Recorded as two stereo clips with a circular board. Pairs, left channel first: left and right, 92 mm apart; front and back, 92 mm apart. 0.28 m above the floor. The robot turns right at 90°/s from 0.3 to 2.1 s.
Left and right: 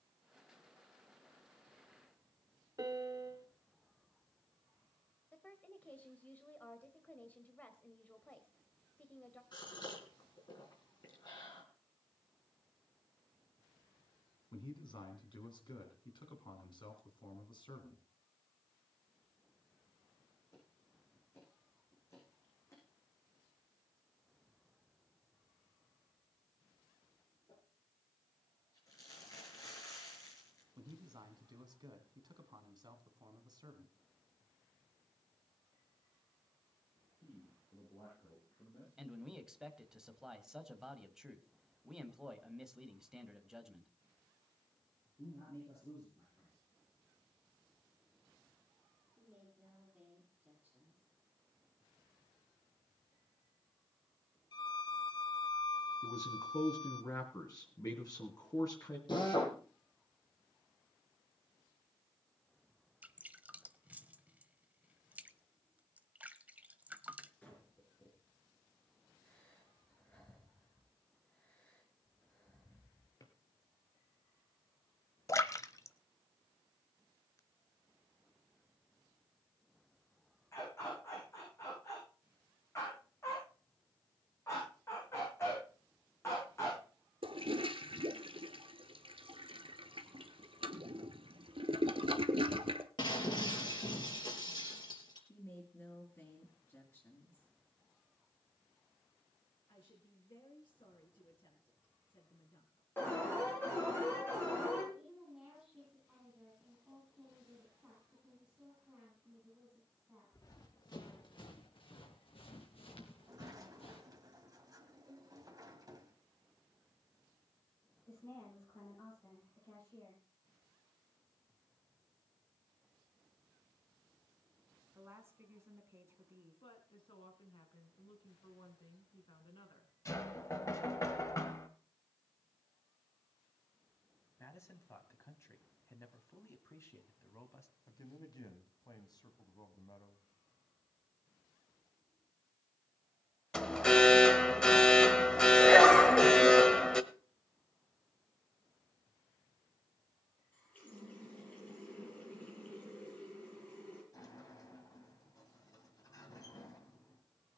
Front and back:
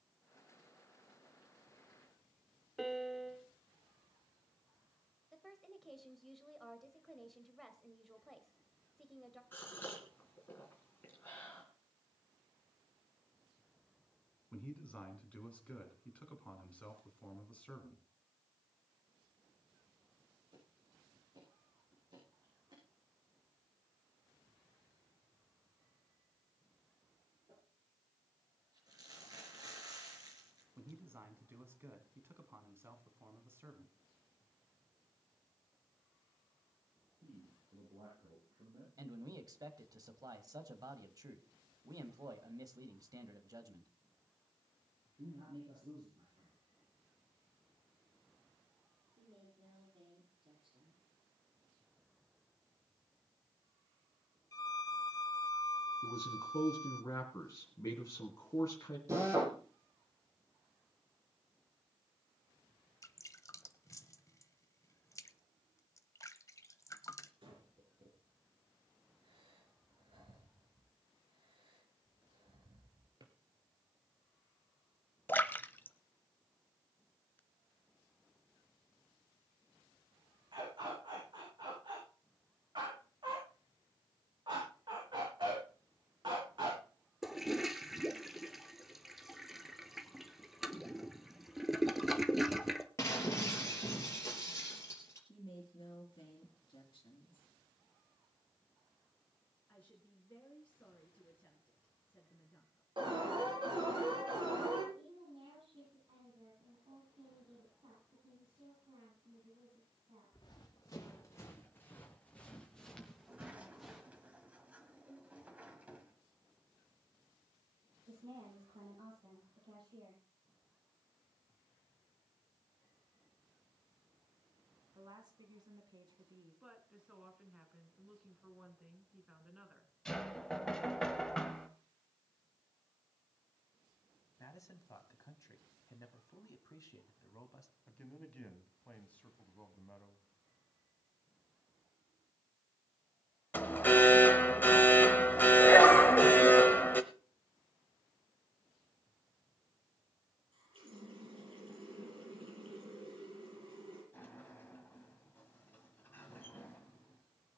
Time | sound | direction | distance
2.8 | a piano | 90° right | 0.6 m
5.3 | a woman speaking | 85° left | 1.2 m
9.5 | a gasp | 65° left | 3.5 m
14.5 | a man speaking | 75° left | 3 m
20.5 | ticking | 145° left | 7.5 m
27.5 | crumpling | 135° left | 5.5 m
30.8 | a man speaking | 120° right | 2.0 m
37.2 | a man speaking | 145° left | 7.5 m
39.0 | a man speaking | 170° right | 1.4 m
45.2 | a man speaking | 150° left | 7 m
49.2 | a woman speaking | 175° right | 7 m
54.5 | a violin | 50° left | 0.6 m
56.0 | a man speaking | 50° left | 2.5 m
59.1 | a drill | 125° left | 6.5 m
63.0 | dripping | 25° right | 0.6 m
67.4 | breathing | 165° left | 4 m
73.2 | a drawer | 140° left | 1.8 m
75.3 | a splash | 60° left | 0.7 m
80.5 | a dog barking | 150° left | 8.5 m
87.2 | a toilet flushing | 95° right | 1.0 m
93.0 | breaking glass | 55° left | 3.5 m
95.3 | a woman speaking | 40° left | 3 m
99.7 | a woman speaking | 70° left | 3.5 m
103.0 | an alarm | 155° left | 8.5 m
105.0 | a woman speaking | 175° right | 8.5 m
110.3 | running footsteps | 45° left | 3 m
113.2 | a sliding door | 110° right | 1.9 m
118.1 | a woman speaking | 150° left | 10 m
124.9 | a woman speaking | 150° right | 3 m
126.6 | a woman speaking | 100° left | 2.5 m
130.1 | knocking | 75° left | 1.2 m
134.4 | a man speaking | 40° left | 1.7 m
137.9 | a man speaking | 70° left | 1.9 m
143.5 | an alarm | 20° left | 0.8 m
150.5 | a running tap | 160° left | 4.5 m
154.1 | a sliding door | 60° left | 2 m